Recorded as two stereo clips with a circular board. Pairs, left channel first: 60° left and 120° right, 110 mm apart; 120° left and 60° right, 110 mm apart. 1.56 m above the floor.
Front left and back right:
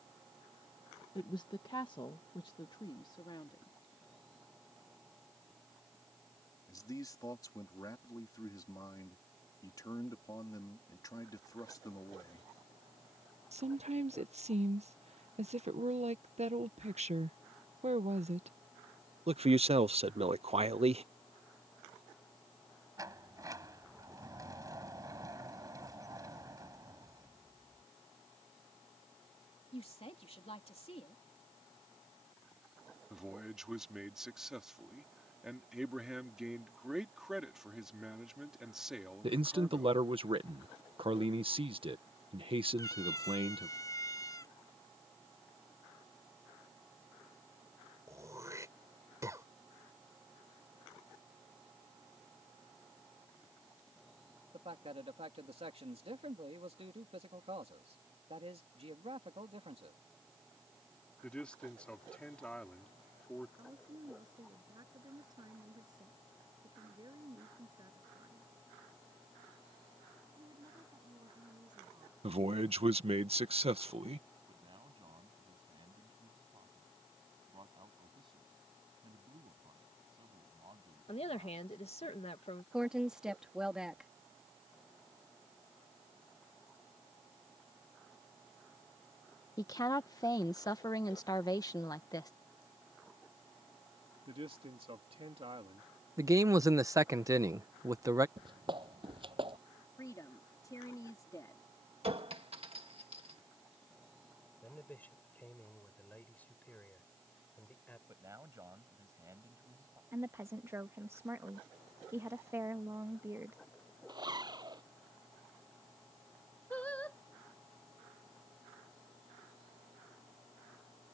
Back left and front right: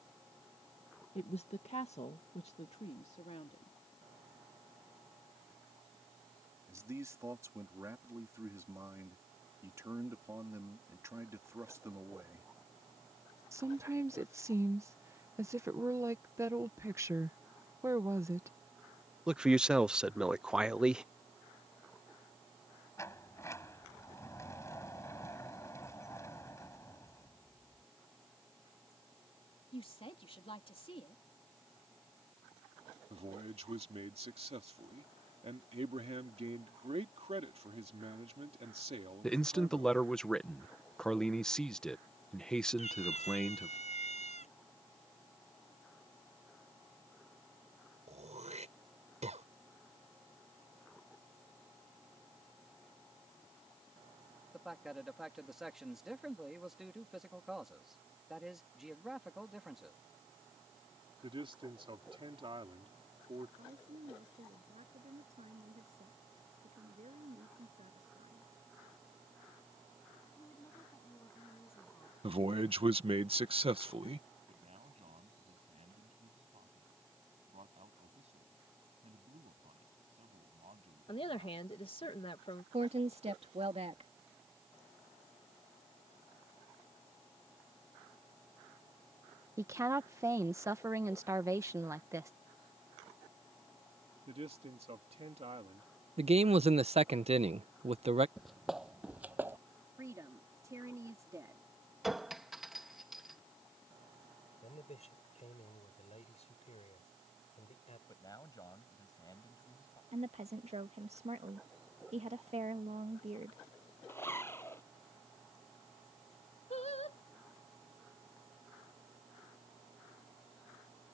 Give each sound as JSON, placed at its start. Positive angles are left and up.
{"t": 1.1, "sound": "a woman speaking", "azimuth_deg": 105}
{"t": 6.7, "sound": "a man speaking", "azimuth_deg": 5}
{"t": 13.5, "sound": "a woman speaking", "azimuth_deg": -125}
{"t": 19.3, "sound": "a man speaking", "azimuth_deg": -140}
{"t": 23.0, "sound": "a sliding door", "azimuth_deg": -175}
{"t": 29.7, "sound": "a woman speaking", "azimuth_deg": 85}
{"t": 33.1, "sound": "a man speaking", "azimuth_deg": -35}
{"t": 39.2, "sound": "a man speaking", "azimuth_deg": -155}
{"t": 42.8, "sound": "a cat meowing", "azimuth_deg": 120}
{"t": 48.1, "sound": "throat clearing", "azimuth_deg": -60}
{"t": 54.5, "sound": "a man speaking", "azimuth_deg": -145}
{"t": 61.2, "sound": "a man speaking", "azimuth_deg": -20}
{"t": 63.6, "sound": "a woman speaking", "azimuth_deg": -70}
{"t": 70.4, "sound": "a woman speaking", "azimuth_deg": -170}
{"t": 72.2, "sound": "a man speaking", "azimuth_deg": -95}
{"t": 74.5, "sound": "a man speaking", "azimuth_deg": -75}
{"t": 81.1, "sound": "a woman speaking", "azimuth_deg": 85}
{"t": 82.7, "sound": "a woman speaking", "azimuth_deg": -35}
{"t": 89.6, "sound": "a woman speaking", "azimuth_deg": 5}
{"t": 94.3, "sound": "a man speaking", "azimuth_deg": -85}
{"t": 96.2, "sound": "a man speaking", "azimuth_deg": -65}
{"t": 98.4, "sound": "footsteps", "azimuth_deg": -150}
{"t": 100.0, "sound": "a woman speaking", "azimuth_deg": 0}
{"t": 102.0, "sound": "a clink", "azimuth_deg": -145}
{"t": 104.6, "sound": "a man speaking", "azimuth_deg": 135}
{"t": 108.1, "sound": "a man speaking", "azimuth_deg": 175}
{"t": 110.1, "sound": "a woman speaking", "azimuth_deg": -55}
{"t": 114.1, "sound": "a zipper", "azimuth_deg": -170}
{"t": 116.7, "sound": "singing", "azimuth_deg": 135}